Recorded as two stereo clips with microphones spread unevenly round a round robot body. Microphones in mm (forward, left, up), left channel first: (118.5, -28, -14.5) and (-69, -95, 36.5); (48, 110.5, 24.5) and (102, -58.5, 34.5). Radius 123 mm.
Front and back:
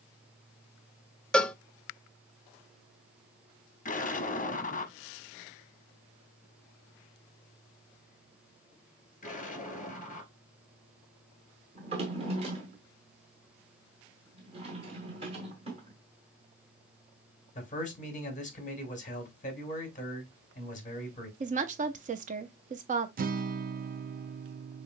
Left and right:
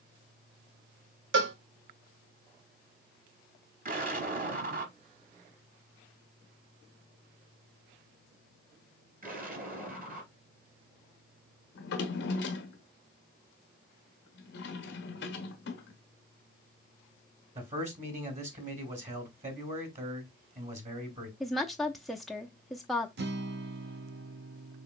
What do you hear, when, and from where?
1.3 s a cowbell: 70° right, 0.5 m
3.9 s an explosion: 35° right, 1.1 m
9.2 s an explosion: 35° right, 2 m
11.8 s a drawer: 130° left, 0.8 m
17.6 s a man speaking: 25° right, 2 m
21.4 s a woman speaking: 175° right, 0.6 m
23.2 s a guitar: 105° right, 0.5 m